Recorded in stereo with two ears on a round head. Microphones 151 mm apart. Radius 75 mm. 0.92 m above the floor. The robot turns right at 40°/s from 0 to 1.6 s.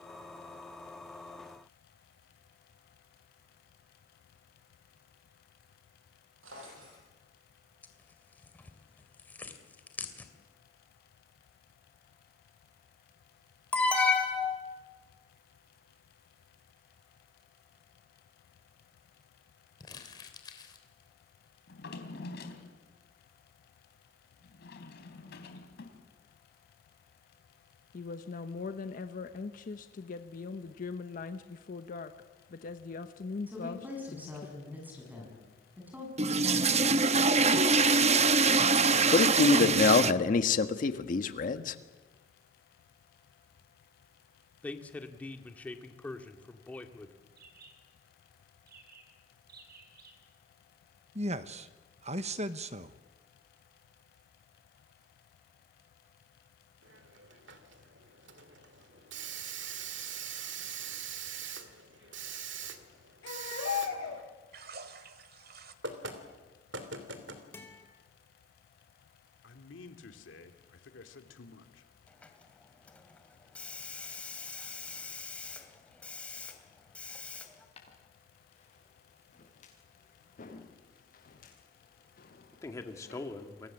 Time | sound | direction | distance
6.4 | a drawer | 85° right | 9.5 m
7.8 | tearing paper | 10° left (ahead or behind) | 2.5 m
13.7 | an alarm | 10° left (ahead or behind) | 4 m
19.8 | crumpling | 25° left (ahead or behind) | 3.5 m
21.7 | a drawer | 65° left (ahead or behind) | 3.5 m
27.9 | a woman speaking | 50° left (ahead or behind) | 1.2 m
33.5 | a woman speaking | 10° right (ahead or behind) | 8 m
36.2 | a toilet flushing | 35° right (ahead or behind) | 0.7 m
39.1 | a man speaking | 45° left (ahead or behind) | 1.6 m
44.6 | a man speaking | 10° left (ahead or behind) | 1.9 m
47.4 | a bird | 60° right (ahead or behind) | 5 m
51.1 | a man speaking | 35° right (ahead or behind) | 1.1 m
56.8 | a hiss | 75° right (ahead or behind) | 2 m
63.2 | a baby crying | 80° left | 9 m
64.5 | a splash | 55° right (ahead or behind) | 1.5 m
65.8 | knocking | 75° right (ahead or behind) | 3 m
67.5 | a guitar | 15° left (ahead or behind) | 3.5 m
69.4 | a man speaking | 80° left | 2.5 m
72.1 | a hiss | 10° left (ahead or behind) | 2.5 m
77.8 | footsteps | 35° left (ahead or behind) | 5.5 m
82.5 | a man speaking | 20° left (ahead or behind) | 2 m